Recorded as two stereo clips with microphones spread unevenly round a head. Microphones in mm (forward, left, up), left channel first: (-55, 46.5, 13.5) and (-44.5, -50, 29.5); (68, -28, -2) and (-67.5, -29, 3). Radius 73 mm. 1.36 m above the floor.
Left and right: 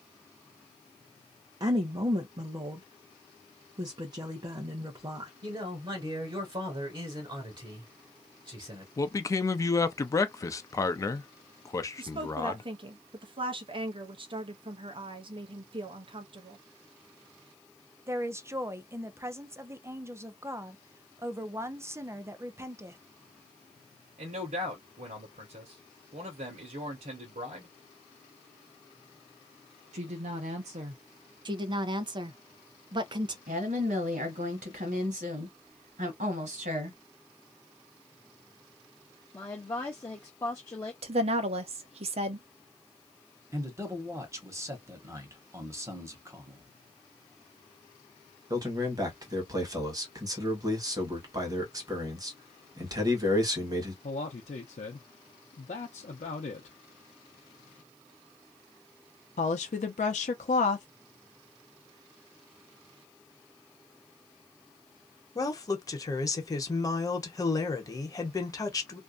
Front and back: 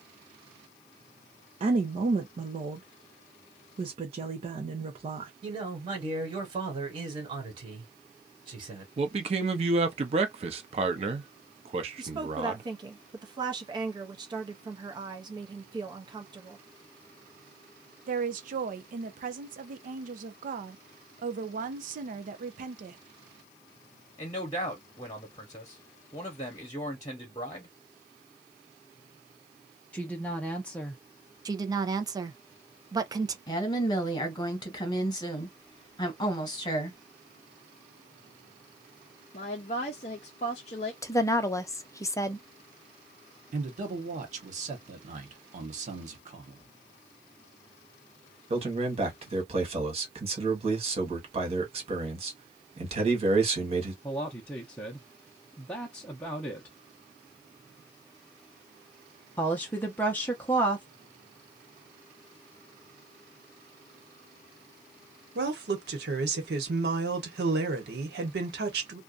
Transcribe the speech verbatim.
"Any moment, my lord," whispered Jellyband in reply. "You know, my dear, your father is an oddity," she said. "What became of you after breakfast, partner?" questioned Rod. He spoke without thinking, but the flash of anger which started from her eyes made him feel uncomfortable. "There is joy in the presence of the angels of God over one sinner that repenteth." "And no doubt," went on the princess, "one of them is your intended bride?" She did not answer. She did not answer, but continued. "Adam and Millie are going to come in soon. I'm almost sure." "My advice and expostulate to the Nautilus," he said. And a double watch was set that night on the Sons of Connell. Children ran back to their playfellows, considerably sobered by their experience, and Teddy very soon made his... Halati Tate said, "That's about it." "Polish with a brush or cloth." Ralph looked at her as if his mild hilarity had been touched with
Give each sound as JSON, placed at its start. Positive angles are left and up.
{"t": 1.6, "sound": "a woman speaking", "azimuth_deg": -130, "distance_m": 0.7}
{"t": 5.4, "sound": "a man speaking", "azimuth_deg": -125, "distance_m": 1.5}
{"t": 9.0, "sound": "a man speaking", "azimuth_deg": 135, "distance_m": 0.6}
{"t": 12.0, "sound": "a woman speaking", "azimuth_deg": -120, "distance_m": 0.7}
{"t": 18.1, "sound": "a woman speaking", "azimuth_deg": -150, "distance_m": 0.7}
{"t": 24.2, "sound": "a man speaking", "azimuth_deg": -65, "distance_m": 1.2}
{"t": 29.9, "sound": "a woman speaking", "azimuth_deg": -80, "distance_m": 0.6}
{"t": 31.4, "sound": "a woman speaking", "azimuth_deg": -120, "distance_m": 0.6}
{"t": 33.5, "sound": "a woman speaking", "azimuth_deg": -60, "distance_m": 1.3}
{"t": 39.3, "sound": "a woman speaking", "azimuth_deg": 40, "distance_m": 0.5}
{"t": 41.0, "sound": "a woman speaking", "azimuth_deg": -65, "distance_m": 0.6}
{"t": 43.5, "sound": "a man speaking", "azimuth_deg": -145, "distance_m": 1.2}
{"t": 48.5, "sound": "a man speaking", "azimuth_deg": -135, "distance_m": 1.5}
{"t": 54.0, "sound": "a man speaking", "azimuth_deg": 80, "distance_m": 0.6}
{"t": 59.4, "sound": "a woman speaking", "azimuth_deg": 80, "distance_m": 0.5}
{"t": 65.3, "sound": "a woman speaking", "azimuth_deg": 150, "distance_m": 1.1}